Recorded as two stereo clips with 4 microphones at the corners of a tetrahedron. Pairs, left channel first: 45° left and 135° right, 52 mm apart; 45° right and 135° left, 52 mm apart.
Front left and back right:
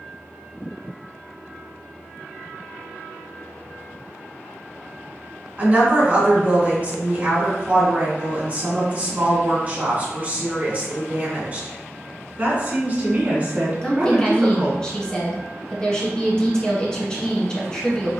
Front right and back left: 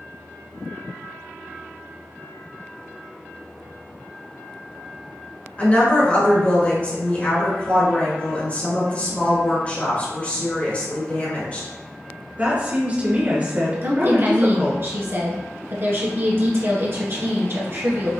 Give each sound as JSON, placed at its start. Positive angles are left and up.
{"t": 5.6, "sound": "a woman speaking", "azimuth_deg": -95, "distance_m": 2.0}
{"t": 12.4, "sound": "a woman speaking", "azimuth_deg": -175, "distance_m": 1.9}
{"t": 13.8, "sound": "a woman speaking", "azimuth_deg": 115, "distance_m": 1.6}